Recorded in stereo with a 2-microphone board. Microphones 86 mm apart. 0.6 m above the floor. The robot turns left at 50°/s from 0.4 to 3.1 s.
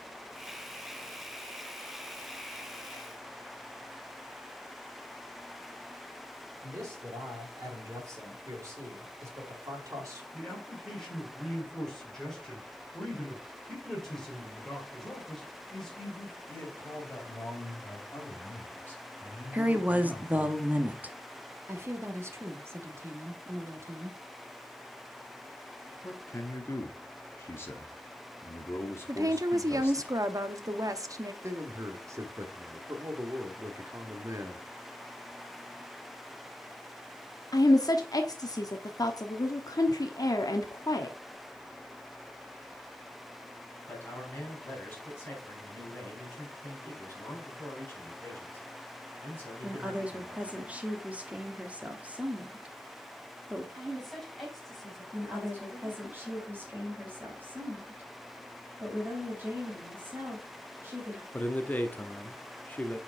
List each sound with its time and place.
6.6 s a man speaking: 40° right (ahead or behind), 2.5 m
10.3 s a man speaking: 5° left (ahead or behind), 2.5 m
16.5 s a man speaking: 20° left (ahead or behind), 3 m
19.5 s a woman speaking: 20° right (ahead or behind), 0.8 m
21.7 s a woman speaking: 30° right (ahead or behind), 1.2 m
26.0 s a man speaking: 30° left (ahead or behind), 1.1 m
29.1 s a woman speaking: 45° right (ahead or behind), 0.7 m
31.4 s a man speaking: 40° right (ahead or behind), 1.2 m
37.5 s a woman speaking: 45° left (ahead or behind), 0.8 m
43.9 s a man speaking: 25° left (ahead or behind), 3.5 m
49.6 s a woman speaking: 15° right (ahead or behind), 1.4 m
53.7 s a woman speaking: centre (ahead or behind), 4 m
55.1 s a woman speaking: 25° right (ahead or behind), 3.5 m
61.3 s a man speaking: 20° left (ahead or behind), 1.0 m